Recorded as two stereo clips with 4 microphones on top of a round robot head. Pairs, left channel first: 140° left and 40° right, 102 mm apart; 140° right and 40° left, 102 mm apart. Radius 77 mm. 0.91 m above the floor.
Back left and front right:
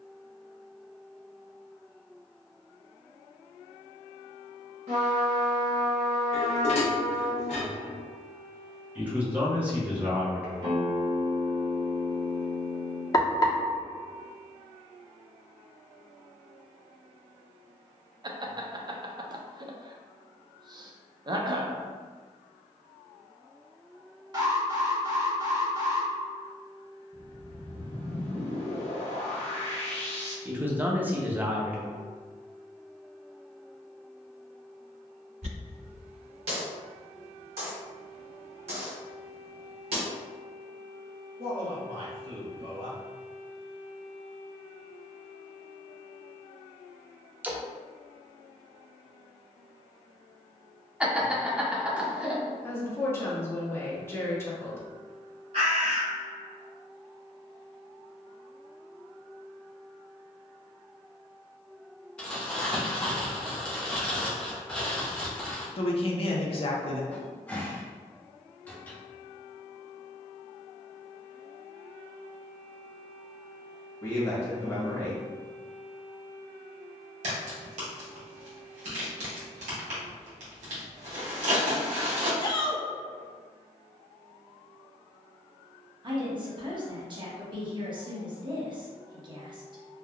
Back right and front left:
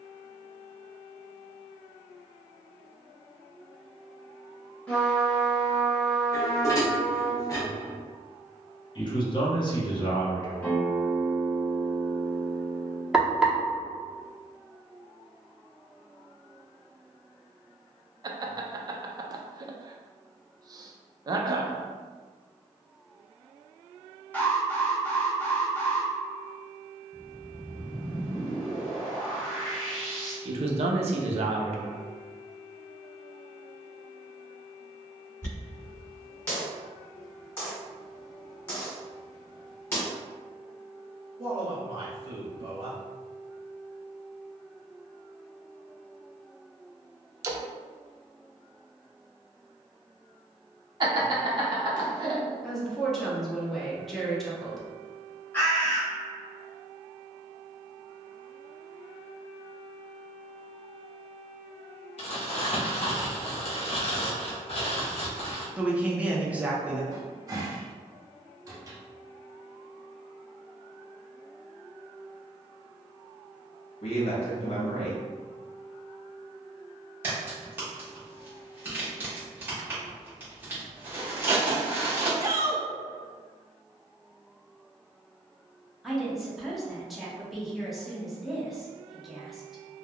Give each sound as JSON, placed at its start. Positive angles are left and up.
{"t": 4.9, "sound": "a trumpet", "azimuth_deg": -65, "distance_m": 0.8}
{"t": 6.3, "sound": "dishes clattering", "azimuth_deg": 160, "distance_m": 0.8}
{"t": 8.9, "sound": "a man speaking", "azimuth_deg": -110, "distance_m": 1.0}
{"t": 10.6, "sound": "a guitar", "azimuth_deg": -65, "distance_m": 1.4}
{"t": 13.1, "sound": "frying", "azimuth_deg": 120, "distance_m": 1.0}
{"t": 18.2, "sound": "laughter", "azimuth_deg": 0, "distance_m": 0.5}
{"t": 24.3, "sound": "an alarm", "azimuth_deg": -70, "distance_m": 1.2}
{"t": 27.1, "sound": "a whoosh", "azimuth_deg": 155, "distance_m": 1.1}
{"t": 30.4, "sound": "a man speaking", "azimuth_deg": 30, "distance_m": 0.6}
{"t": 35.4, "sound": "a dropped coin", "azimuth_deg": -70, "distance_m": 1.6}
{"t": 41.4, "sound": "a man speaking", "azimuth_deg": 0, "distance_m": 1.7}
{"t": 47.4, "sound": "a splash", "azimuth_deg": 15, "distance_m": 0.5}
{"t": 51.0, "sound": "laughter", "azimuth_deg": 35, "distance_m": 1.1}
{"t": 52.6, "sound": "a woman speaking", "azimuth_deg": 135, "distance_m": 0.8}
{"t": 55.5, "sound": "a bird", "azimuth_deg": -70, "distance_m": 0.8}
{"t": 62.2, "sound": "crumpling", "azimuth_deg": -140, "distance_m": 0.9}
{"t": 65.8, "sound": "a man speaking", "azimuth_deg": 120, "distance_m": 0.6}
{"t": 67.1, "sound": "a cupboard door", "azimuth_deg": 70, "distance_m": 0.9}
{"t": 74.0, "sound": "a man speaking", "azimuth_deg": -160, "distance_m": 1.1}
{"t": 77.2, "sound": "a crack", "azimuth_deg": -30, "distance_m": 1.1}
{"t": 82.4, "sound": "a shout", "azimuth_deg": 100, "distance_m": 0.8}
{"t": 86.0, "sound": "a woman speaking", "azimuth_deg": -50, "distance_m": 1.0}